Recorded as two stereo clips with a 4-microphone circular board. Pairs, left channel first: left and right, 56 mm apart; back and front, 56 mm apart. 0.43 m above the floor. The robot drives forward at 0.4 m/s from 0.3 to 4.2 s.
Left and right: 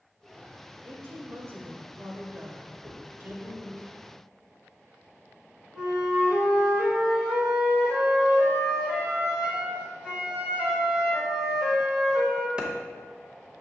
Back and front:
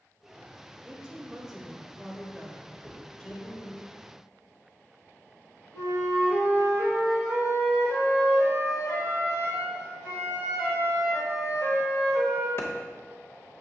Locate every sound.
0.8 s a woman speaking: 70° right, 1.6 m; by 3.8 s 125° right, 1.7 m
2.8 s a dropped coin: 90° right, 2.5 m; by 3.4 s 95° right, 2.5 m
5.7 s a flute: 165° right, 3 m
12.6 s a clap: 155° right, 1.1 m